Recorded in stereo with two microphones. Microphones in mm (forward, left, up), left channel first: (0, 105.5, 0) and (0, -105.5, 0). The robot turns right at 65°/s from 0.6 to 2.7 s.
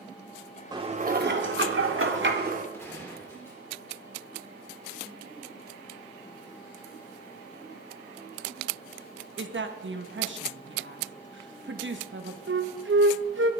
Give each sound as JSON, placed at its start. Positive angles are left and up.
{"t": 0.7, "sound": "dishes clattering", "azimuth_deg": -160, "distance_m": 1.7}
{"t": 2.7, "sound": "a gunshot", "side_deg": 10, "distance_m": 4.0}
{"t": 9.4, "sound": "a woman speaking", "side_deg": -65, "distance_m": 1.5}
{"t": 12.5, "sound": "a flute", "side_deg": -65, "distance_m": 1.0}